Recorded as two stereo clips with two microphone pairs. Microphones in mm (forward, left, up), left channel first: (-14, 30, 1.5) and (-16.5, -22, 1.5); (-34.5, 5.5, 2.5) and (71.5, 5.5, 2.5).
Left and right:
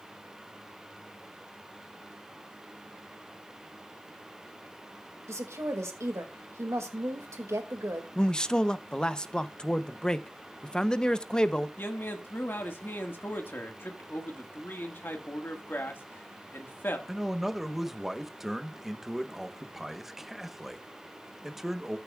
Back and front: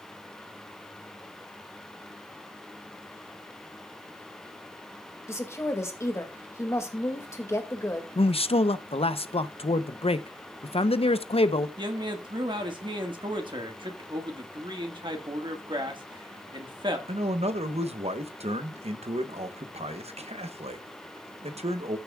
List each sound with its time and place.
5.3 s a woman speaking: 115° right, 2 m
8.2 s a man speaking: 160° left, 0.6 m
11.8 s a man speaking: 40° left, 1.6 m
17.1 s a man speaking: 10° right, 1.0 m